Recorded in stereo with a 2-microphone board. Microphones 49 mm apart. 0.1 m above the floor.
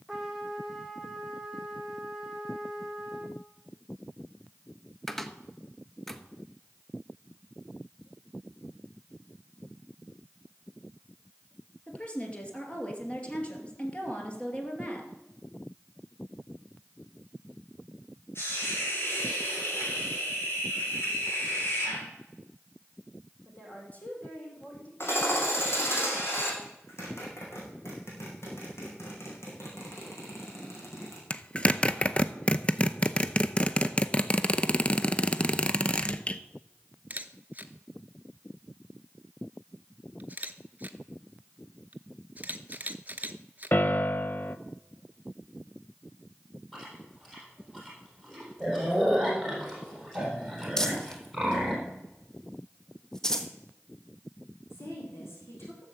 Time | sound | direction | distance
0.1 | a trumpet | centre (ahead or behind) | 2 m
5.1 | a cupboard door | 5° left (ahead or behind) | 0.8 m
11.9 | a woman speaking | 25° left (ahead or behind) | 2.5 m
18.4 | a hiss | 55° left (ahead or behind) | 6.5 m
23.4 | a woman speaking | 30° left (ahead or behind) | 4 m
25.0 | hammering | 55° left (ahead or behind) | 3 m
26.6 | a zipper | 60° left (ahead or behind) | 5 m
31.3 | a zipper | 20° left (ahead or behind) | 0.6 m
37.1 | a camera shutter | 35° right (ahead or behind) | 0.7 m
43.7 | a piano | 35° left (ahead or behind) | 0.6 m
46.7 | chewing | 5° left (ahead or behind) | 4 m
50.8 | crumpling | 15° left (ahead or behind) | 1.2 m
54.7 | a woman speaking | 60° left (ahead or behind) | 6.5 m